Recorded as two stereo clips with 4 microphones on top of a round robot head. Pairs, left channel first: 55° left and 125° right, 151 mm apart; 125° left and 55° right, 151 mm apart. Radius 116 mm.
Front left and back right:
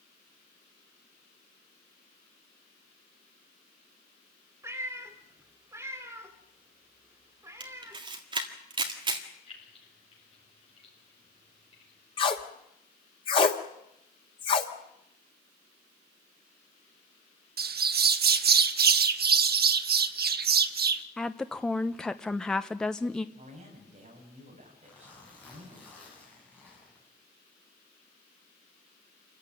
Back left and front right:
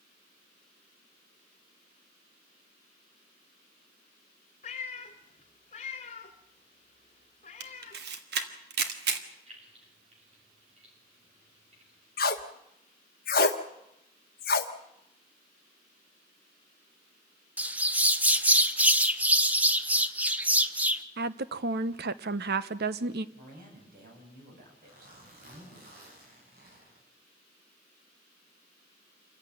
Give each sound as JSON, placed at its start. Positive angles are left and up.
{"t": 4.6, "sound": "a cat meowing", "azimuth_deg": 165, "distance_m": 1.7}
{"t": 7.6, "sound": "a camera shutter", "azimuth_deg": -65, "distance_m": 1.8}
{"t": 9.5, "sound": "keys jangling", "azimuth_deg": -5, "distance_m": 7.0}
{"t": 12.2, "sound": "tape being pulled", "azimuth_deg": 105, "distance_m": 1.1}
{"t": 17.6, "sound": "a bird", "azimuth_deg": -135, "distance_m": 1.2}
{"t": 21.2, "sound": "a woman speaking", "azimuth_deg": -35, "distance_m": 0.8}
{"t": 23.4, "sound": "a man speaking", "azimuth_deg": -80, "distance_m": 8.5}
{"t": 24.8, "sound": "a zipper", "azimuth_deg": -30, "distance_m": 9.5}